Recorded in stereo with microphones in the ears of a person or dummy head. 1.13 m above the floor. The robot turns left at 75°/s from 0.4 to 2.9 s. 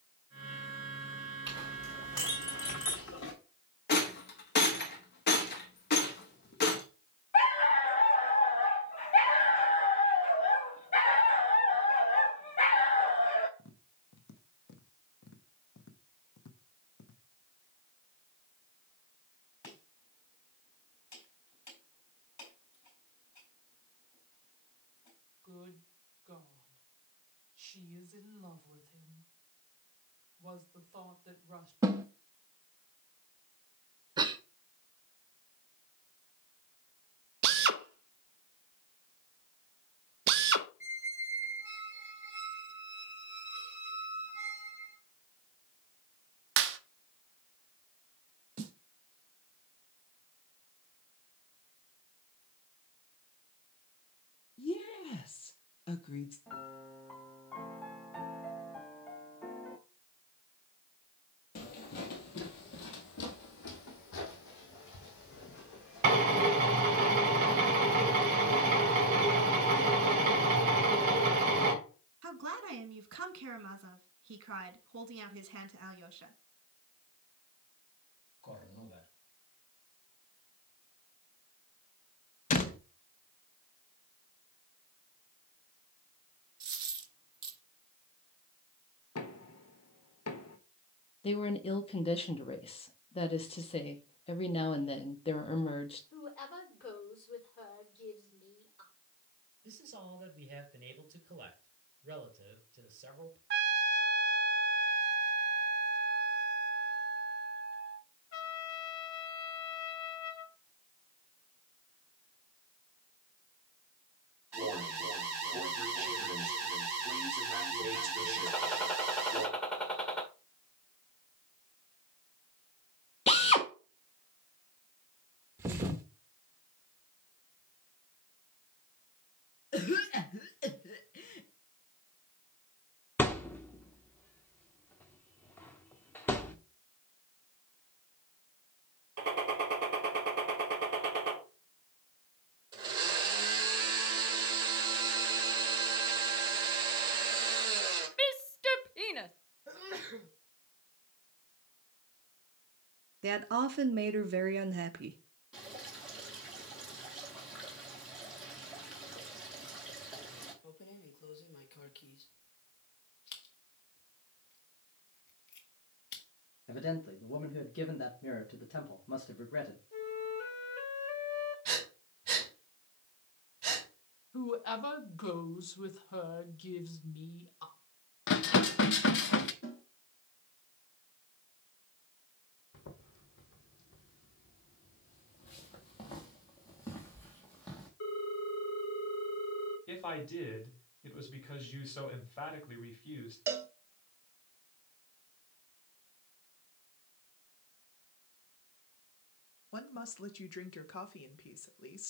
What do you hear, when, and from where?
1.5 s a clink: 35° right (ahead or behind), 3.5 m; by 3.3 s 70° left (ahead or behind), 3.5 m
3.9 s a rattle: 55° left (ahead or behind), 1.2 m
7.3 s a dog barking: 25° left (ahead or behind), 0.6 m
13.6 s tapping: 80° left, 1.0 m
19.6 s chopping: 35° left (ahead or behind), 3.5 m
25.4 s a woman speaking: 40° right (ahead or behind), 3.5 m
31.8 s a snare drum: 20° right (ahead or behind), 0.6 m
34.2 s a cough: 20° right (ahead or behind), 0.8 m
37.4 s a drill: 60° right (ahead or behind), 0.5 m
40.8 s a squeak: 10° right (ahead or behind), 2.5 m
46.6 s a clap: 65° right (ahead or behind), 0.7 m
48.6 s a snare drum: 45° right (ahead or behind), 1.7 m
54.6 s a woman speaking: 30° left (ahead or behind), 0.7 m
56.5 s a piano: centre (ahead or behind), 0.8 m
61.5 s footsteps: 45° left (ahead or behind), 1.8 m; by 67.0 s 65° left (ahead or behind), 4 m
66.0 s a drill: 45° right (ahead or behind), 3 m
72.2 s a woman speaking: 65° right (ahead or behind), 1.8 m
78.4 s a man speaking: 85° left, 2.5 m
82.5 s a door slam: 40° left (ahead or behind), 0.7 m
86.6 s a dropped coin: 25° right (ahead or behind), 1.9 m
89.2 s knocking: 75° left (ahead or behind), 1.3 m
91.2 s a woman speaking: 30° left (ahead or behind), 1.0 m
96.1 s a woman speaking: 50° left (ahead or behind), 3.5 m
99.6 s a man speaking: 55° right (ahead or behind), 4 m
103.5 s a trumpet: 50° right (ahead or behind), 0.6 m
108.3 s a trumpet: 70° left (ahead or behind), 1.7 m
114.5 s an alarm: 10° right (ahead or behind), 3.5 m
118.5 s a gunshot: 5° left (ahead or behind), 1.8 m
123.3 s a drill: 35° left (ahead or behind), 0.8 m
125.6 s a thud: 20° right (ahead or behind), 0.8 m
129.7 s a cough: 40° left (ahead or behind), 0.9 m
133.2 s a thud: 10° left (ahead or behind), 0.9 m
139.2 s a gunshot: 50° right (ahead or behind), 3.5 m
142.7 s a blender: 25° right (ahead or behind), 1.4 m
148.2 s a woman speaking: 5° left (ahead or behind), 0.6 m
149.7 s a sneeze: 10° right (ahead or behind), 2 m
153.2 s a woman speaking: 55° right (ahead or behind), 0.6 m
155.5 s dripping: centre (ahead or behind), 2.5 m
160.6 s keys jangling: 55° left (ahead or behind), 1.4 m
166.7 s a man speaking: 65° left (ahead or behind), 1.6 m
169.9 s a flute: 40° left (ahead or behind), 1.5 m
171.7 s breathing: 45° right (ahead or behind), 4 m
174.3 s a woman speaking: 85° left, 1.4 m
178.3 s dishes clattering: 65° left (ahead or behind), 0.6 m
179.6 s a snare drum: 65° left (ahead or behind), 1.4 m
182.7 s footsteps: 65° left (ahead or behind), 2.5 m; by 187.9 s centre (ahead or behind), 2.5 m
188.0 s a ringtone: 85° left, 1.5 m
189.9 s a man speaking: 35° left (ahead or behind), 2.5 m
193.5 s a cowbell: 15° right (ahead or behind), 0.7 m
199.7 s a woman speaking: 65° left (ahead or behind), 1.1 m